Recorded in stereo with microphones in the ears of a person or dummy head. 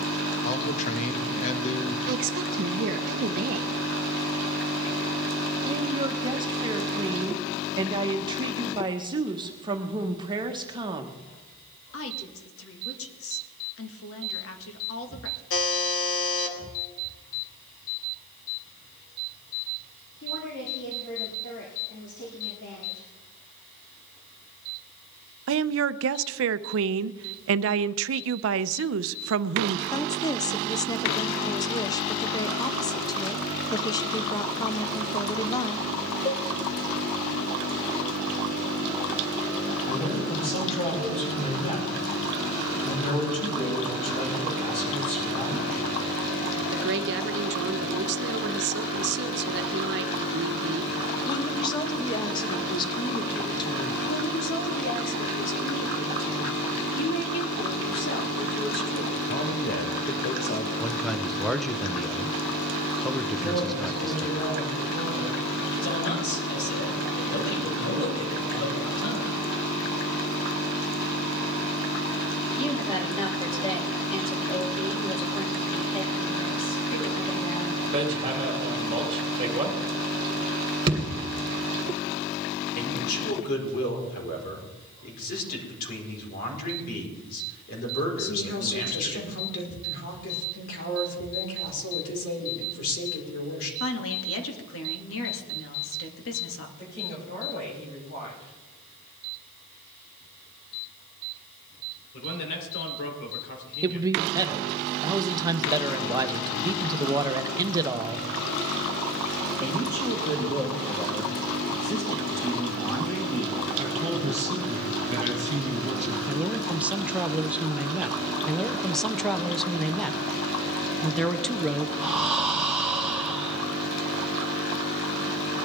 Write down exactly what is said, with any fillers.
on the train, and uh, I expect him here any day. In your guest fair queen, and I entreat you by Zeus, from whom prayers come. I did the three witches, and Philander acted all the rest. He wondered if he had heard of Eric and was taking advantage. I am your guest fair queen, and I entreat you by Zeus, from whom... What's this, if he's never done for his wish, but the very opposite to it, that he should be brought prominently forward in life? Some travelers came back, and there were two railroads running the castle of Sparta. The Grey Gabardine joined the boots there were his silken suit so that he might breathe. When the result of the accident was communicated to him, when the result of the accident was communicated to him, he may inform himself into its truth. Oh, yeah, the coats of one kind is larger than the other. Color difference is not distinct. You have had enough for today, answered the old lady who was appointed to be head of the race. Don't you have a mulch? Like what? A mutual goodwill, however, existed between these wandering beings and the burghers of Amsterdam. Hunteth and hawketh and cowereth within the castle, it is lady, and forsaketh your worship. Finally, at the edge of the clearing, nearest the mill, stood the business office. The King of Norway, he replied. But when the next dawn broke over Carthagena, it would be better, a thousand times better and wiser, to leap into the water and end it all. A mutual goodwill, however, existed between the wandering beings. I told her secretly that I'd seen you once. I learned from some travelers whom they met. I learned from some travelers whom they met that there were two roads.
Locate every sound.
0.4 s a man speaking: 40° left (ahead or behind), 1.2 m
2.1 s a woman speaking: 45° right (ahead or behind), 0.8 m
5.7 s a woman speaking: 25° right (ahead or behind), 1.1 m
11.9 s a woman speaking: 70° left (ahead or behind), 1.8 m
15.5 s a buzzer: 75° left (ahead or behind), 2 m
20.2 s a woman speaking: 60° left (ahead or behind), 2 m
25.5 s a woman speaking: 70° right (ahead or behind), 0.5 m
29.9 s a woman speaking: 20° left (ahead or behind), 0.5 m
36.2 s a cowbell: 15° left (ahead or behind), 0.9 m
39.9 s a man speaking: 40° left (ahead or behind), 7 m
46.6 s a woman speaking: 60° right (ahead or behind), 1.1 m
51.2 s a woman speaking: 25° left (ahead or behind), 1.6 m
54.1 s a woman speaking: 70° left (ahead or behind), 3 m
59.3 s a man speaking: 50° left (ahead or behind), 1.2 m
60.8 s a man speaking: centre (ahead or behind), 0.6 m
63.4 s a woman speaking: 60° left (ahead or behind), 7.5 m
65.7 s a man speaking: 55° left (ahead or behind), 5 m
72.6 s a woman speaking: 30° left (ahead or behind), 2.5 m
77.9 s hammering: 30° right (ahead or behind), 2.5 m
82.7 s a man speaking: 50° left (ahead or behind), 4 m
88.2 s a woman speaking: 75° left (ahead or behind), 4 m
93.8 s a woman speaking: 75° left (ahead or behind), 2 m
96.8 s a woman speaking: 55° left (ahead or behind), 7 m
102.1 s a man speaking: 70° left (ahead or behind), 3 m
103.8 s a man speaking: 20° right (ahead or behind), 0.7 m
109.6 s a man speaking: 20° left (ahead or behind), 1.5 m
113.8 s a man speaking: 35° right (ahead or behind), 1.6 m
116.3 s a man speaking: 10° right (ahead or behind), 0.7 m
118.5 s a man speaking: 5° left (ahead or behind), 0.6 m
122.0 s breathing: 5° right (ahead or behind), 1.6 m